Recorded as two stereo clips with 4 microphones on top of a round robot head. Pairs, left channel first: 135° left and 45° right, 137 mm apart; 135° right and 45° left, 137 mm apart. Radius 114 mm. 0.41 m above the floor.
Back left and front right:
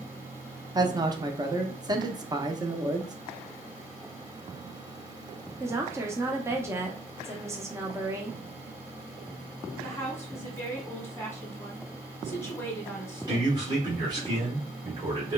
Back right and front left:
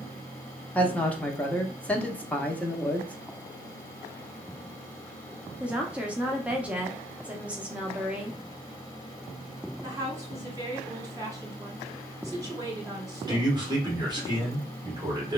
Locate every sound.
0.8 s a woman speaking: 65° right, 0.9 m
5.6 s a woman speaking: 20° right, 0.7 m
9.8 s a woman speaking: 80° left, 1.2 m
13.3 s a man speaking: straight ahead, 1.6 m